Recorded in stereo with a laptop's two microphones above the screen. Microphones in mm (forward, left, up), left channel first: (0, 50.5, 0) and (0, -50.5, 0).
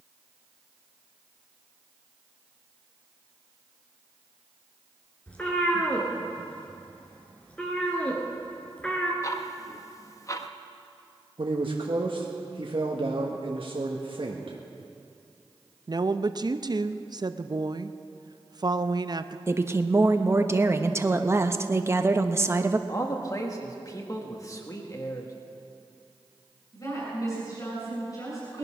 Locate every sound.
5.3 s a cat meowing: 10° left (ahead or behind), 3 m
9.2 s ticking: 35° left (ahead or behind), 0.9 m
11.4 s a man speaking: 60° right (ahead or behind), 1.4 m
15.9 s a woman speaking: 40° right (ahead or behind), 0.7 m
19.5 s a woman speaking: 25° right (ahead or behind), 1.0 m
22.9 s a man speaking: 35° left (ahead or behind), 1.4 m
26.7 s a woman speaking: 35° left (ahead or behind), 6.5 m